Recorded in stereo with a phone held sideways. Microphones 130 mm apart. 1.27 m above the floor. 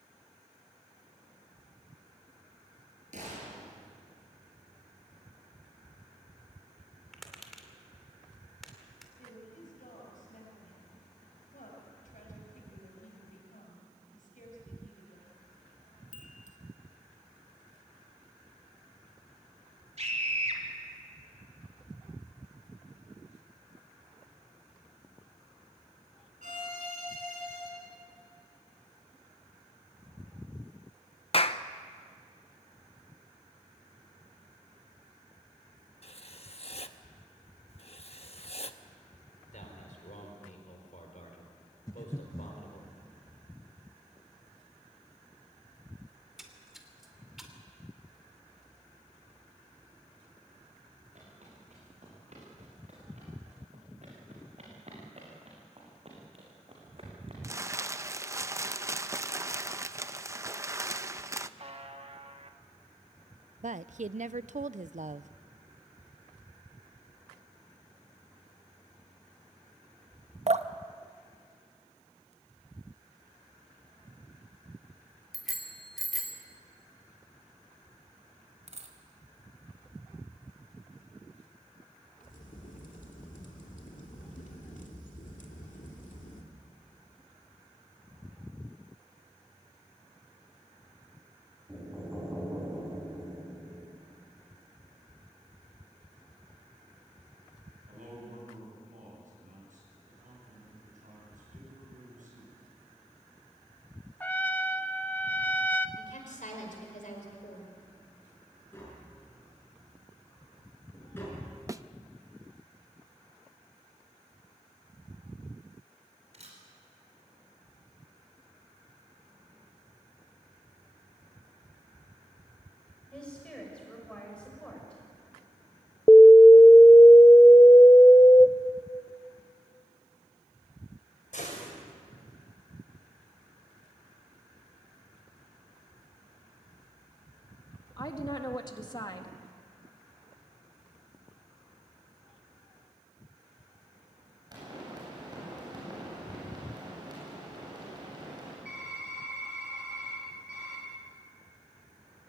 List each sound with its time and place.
3.1 s a gunshot: 65° right (ahead or behind), 7 m
7.1 s tapping: centre (ahead or behind), 2.5 m
9.2 s a woman speaking: 80° left, 6.5 m
16.1 s a chime: 70° left (ahead or behind), 1.3 m
20.0 s a scream: 55° right (ahead or behind), 4 m
26.4 s a violin: 80° right, 5 m
31.3 s a clap: 45° left (ahead or behind), 0.8 m
36.0 s writing: 50° left (ahead or behind), 0.9 m
39.5 s a man speaking: 70° left (ahead or behind), 5 m
41.9 s breathing: 25° left (ahead or behind), 1.0 m
46.2 s a splash: centre (ahead or behind), 2.5 m
51.1 s footsteps: 60° right (ahead or behind), 9.5 m; by 57.3 s 45° right (ahead or behind), 5.5 m
57.4 s crumpling: 20° right (ahead or behind), 0.5 m
61.6 s a buzzer: 50° right (ahead or behind), 1.2 m
63.6 s a woman speaking: 70° right (ahead or behind), 0.5 m
70.5 s dripping: 60° right (ahead or behind), 0.8 m
75.3 s a bicycle bell: centre (ahead or behind), 2.5 m
78.7 s a dropped coin: 60° right (ahead or behind), 2 m
82.2 s a crack: 80° left, 2.5 m
91.7 s knocking: 15° right (ahead or behind), 7.5 m
97.9 s a man speaking: 80° right, 9.5 m
104.2 s a trumpet: 15° left (ahead or behind), 0.8 m
106.0 s a woman speaking: 80° left, 5 m
108.7 s tapping: 15° left (ahead or behind), 7 m
111.7 s a thud: 25° right (ahead or behind), 0.6 m
116.3 s a camera shutter: 60° right (ahead or behind), 5 m
123.1 s a woman speaking: 10° left (ahead or behind), 6.5 m
126.1 s an alarm: 20° left (ahead or behind), 0.5 m
131.3 s a gunshot: 75° left (ahead or behind), 6.5 m
138.0 s a woman speaking: 30° left (ahead or behind), 1.9 m
144.5 s a pop: 35° right (ahead or behind), 8.5 m
148.7 s typing on a keyboard: 10° right (ahead or behind), 8.5 m